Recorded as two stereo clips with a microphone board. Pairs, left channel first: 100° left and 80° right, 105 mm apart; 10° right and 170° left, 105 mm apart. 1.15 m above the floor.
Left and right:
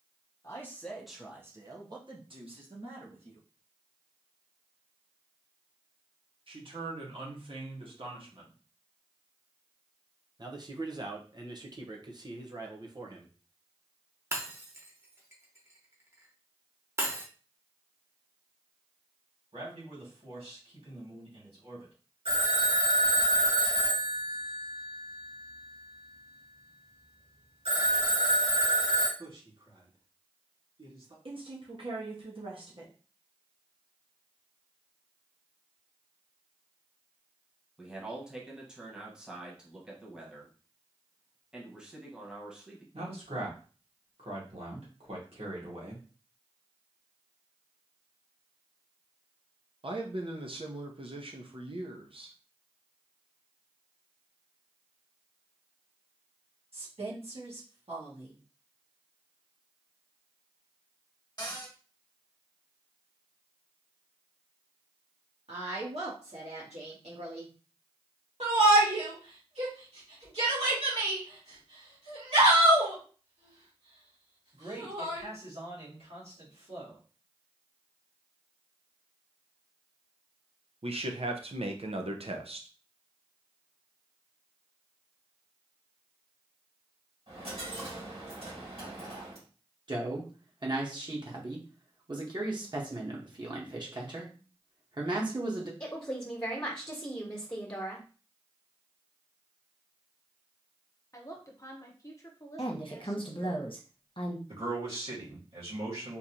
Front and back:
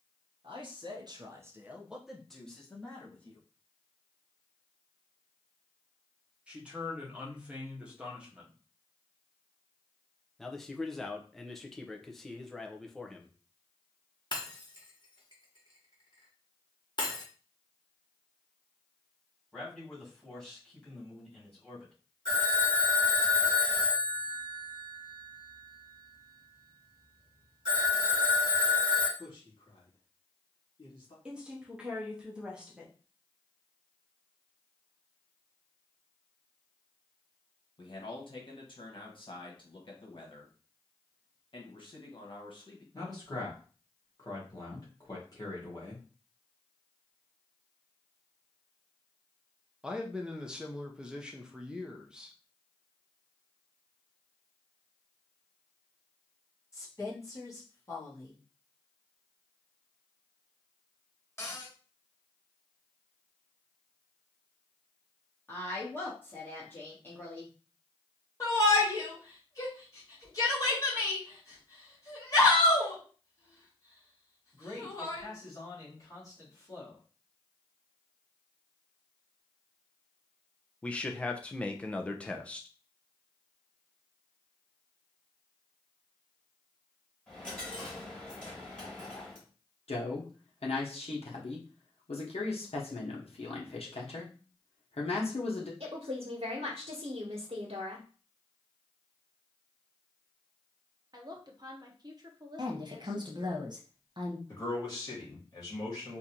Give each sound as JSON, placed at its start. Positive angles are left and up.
{"t": 0.4, "sound": "a man speaking", "azimuth_deg": 150, "distance_m": 1.0}
{"t": 6.5, "sound": "a man speaking", "azimuth_deg": -110, "distance_m": 1.2}
{"t": 10.4, "sound": "a man speaking", "azimuth_deg": -95, "distance_m": 0.7}
{"t": 14.3, "sound": "breaking glass", "azimuth_deg": -25, "distance_m": 1.0}
{"t": 19.5, "sound": "a man speaking", "azimuth_deg": -95, "distance_m": 2.5}
{"t": 22.2, "sound": "a phone ringing", "azimuth_deg": -65, "distance_m": 2.5}
{"t": 29.2, "sound": "a man speaking", "azimuth_deg": -50, "distance_m": 2.5}
{"t": 31.2, "sound": "a woman speaking", "azimuth_deg": -110, "distance_m": 1.0}
{"t": 37.8, "sound": "a man speaking", "azimuth_deg": 0, "distance_m": 1.2}
{"t": 42.9, "sound": "a man speaking", "azimuth_deg": -60, "distance_m": 1.7}
{"t": 49.8, "sound": "a man speaking", "azimuth_deg": -110, "distance_m": 0.8}
{"t": 56.7, "sound": "a woman speaking", "azimuth_deg": -70, "distance_m": 1.6}
{"t": 61.4, "sound": "a cupboard door", "azimuth_deg": 55, "distance_m": 1.2}
{"t": 65.5, "sound": "a woman speaking", "azimuth_deg": -80, "distance_m": 2.0}
{"t": 68.4, "sound": "a shout", "azimuth_deg": -70, "distance_m": 2.5}
{"t": 74.5, "sound": "a man speaking", "azimuth_deg": -70, "distance_m": 1.9}
{"t": 80.8, "sound": "a man speaking", "azimuth_deg": -90, "distance_m": 0.6}
{"t": 87.3, "sound": "a dropped coin", "azimuth_deg": -95, "distance_m": 2.5}
{"t": 89.9, "sound": "a man speaking", "azimuth_deg": -30, "distance_m": 1.0}
{"t": 95.8, "sound": "a woman speaking", "azimuth_deg": 170, "distance_m": 1.1}
{"t": 101.1, "sound": "a woman speaking", "azimuth_deg": 140, "distance_m": 0.8}
{"t": 102.6, "sound": "a woman speaking", "azimuth_deg": 130, "distance_m": 1.0}
{"t": 104.5, "sound": "a man speaking", "azimuth_deg": -60, "distance_m": 2.0}